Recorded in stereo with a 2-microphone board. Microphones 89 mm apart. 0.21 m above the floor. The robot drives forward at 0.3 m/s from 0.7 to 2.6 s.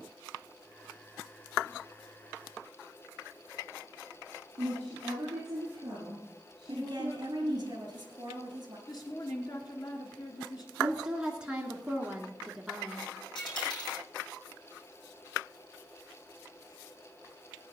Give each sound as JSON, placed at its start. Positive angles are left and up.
{"t": 4.6, "sound": "a woman speaking", "side_deg": -60, "distance_m": 7.5}
{"t": 6.7, "sound": "a woman speaking", "side_deg": -50, "distance_m": 3.0}
{"t": 8.9, "sound": "a woman speaking", "side_deg": 50, "distance_m": 2.5}
{"t": 10.8, "sound": "a woman speaking", "side_deg": -10, "distance_m": 2.0}
{"t": 13.3, "sound": "a dropped coin", "side_deg": 60, "distance_m": 5.0}